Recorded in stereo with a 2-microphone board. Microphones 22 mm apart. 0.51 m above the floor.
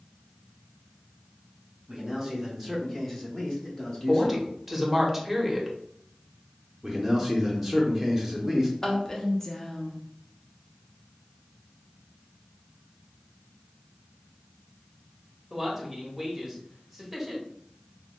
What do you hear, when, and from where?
1.9 s a man speaking: 20° right (ahead or behind), 1.3 m; by 4.5 s 35° left (ahead or behind), 2 m
4.1 s a woman speaking: 5° right (ahead or behind), 0.9 m
6.8 s a man speaking: 10° right (ahead or behind), 0.7 m
8.8 s a woman speaking: 20° left (ahead or behind), 0.6 m
15.5 s a man speaking: 5° right (ahead or behind), 1.1 m